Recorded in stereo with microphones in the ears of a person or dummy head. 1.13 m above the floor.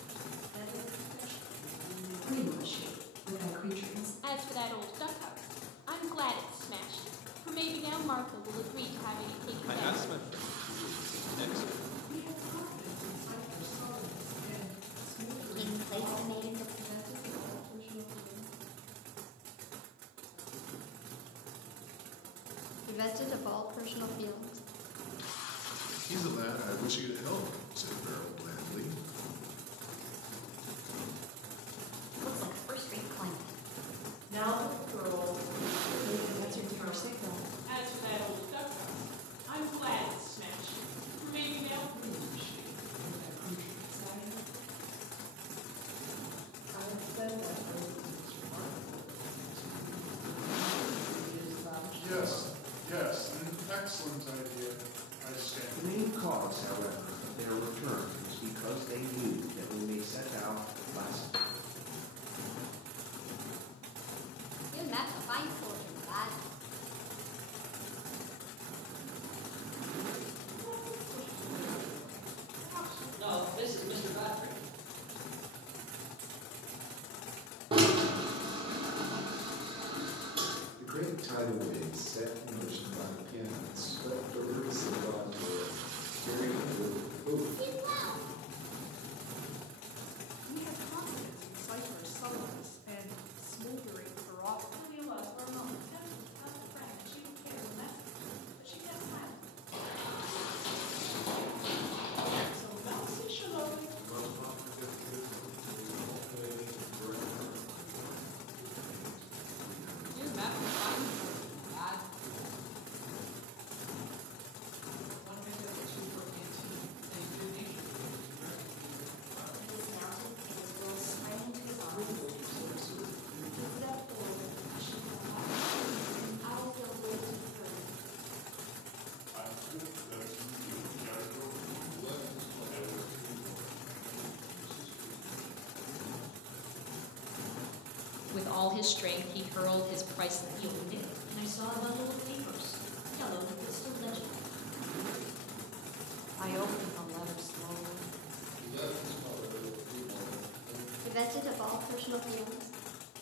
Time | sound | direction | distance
0.5 | a woman speaking | 80° right | 2.5 m
2.2 | a woman speaking | 85° left | 3 m
4.2 | a woman speaking | 25° left (ahead or behind) | 0.7 m
9.7 | a man speaking | 45° left (ahead or behind) | 0.6 m
12.1 | a woman speaking | 85° right | 3 m
15.4 | a woman speaking | 25° left (ahead or behind) | 1.1 m
16.8 | a woman speaking | 30° right (ahead or behind) | 1.2 m
22.9 | a woman speaking | 80° left | 0.7 m
26.1 | a man speaking | 65° left (ahead or behind) | 1.0 m
32.2 | a woman speaking | 10° left (ahead or behind) | 1.0 m
34.3 | a woman speaking | 65° right (ahead or behind) | 3 m
36.0 | a woman speaking | 15° right (ahead or behind) | 0.6 m
37.7 | a woman speaking | 80° right | 1.1 m
41.9 | a woman speaking | 50° right (ahead or behind) | 3 m
46.7 | a woman speaking | 70° right (ahead or behind) | 3 m
51.7 | a man speaking | 5° right (ahead or behind) | 2.5 m
55.8 | a man speaking | 30° right (ahead or behind) | 0.6 m
61.3 | a piano | 25° left (ahead or behind) | 0.7 m
64.7 | a woman speaking | 15° left (ahead or behind) | 0.7 m
70.5 | a woman speaking | 20° right (ahead or behind) | 1.3 m
73.2 | a man speaking | 40° right (ahead or behind) | 2.5 m
77.7 | a drill | 30° right (ahead or behind) | 0.8 m
80.8 | a man speaking | 65° right (ahead or behind) | 1.9 m
87.5 | a child speaking | 45° right (ahead or behind) | 1.1 m
90.5 | a woman speaking | 60° left (ahead or behind) | 0.9 m
94.8 | a woman speaking | 80° left | 2.5 m
99.7 | running footsteps | 45° left (ahead or behind) | 1.5 m
102.5 | a woman speaking | 45° left (ahead or behind) | 2 m
104.0 | a man speaking | 55° right (ahead or behind) | 2.5 m
110.1 | a woman speaking | centre (ahead or behind) | 0.6 m
115.2 | a woman speaking | 60° right (ahead or behind) | 2 m
119.6 | a woman speaking | 85° left | 1.6 m
121.8 | a man speaking | 30° right (ahead or behind) | 0.9 m
123.6 | a woman speaking | 80° right | 1.9 m
129.3 | a woman speaking | 15° left (ahead or behind) | 2.0 m
131.9 | a man speaking | 40° left (ahead or behind) | 3 m
138.3 | a woman speaking | 65° left (ahead or behind) | 0.8 m
140.6 | a woman speaking | 55° left (ahead or behind) | 2 m
146.4 | a woman speaking | 5° right (ahead or behind) | 0.9 m
148.6 | a man speaking | 60° right (ahead or behind) | 3 m
151.0 | a woman speaking | 70° right (ahead or behind) | 1.0 m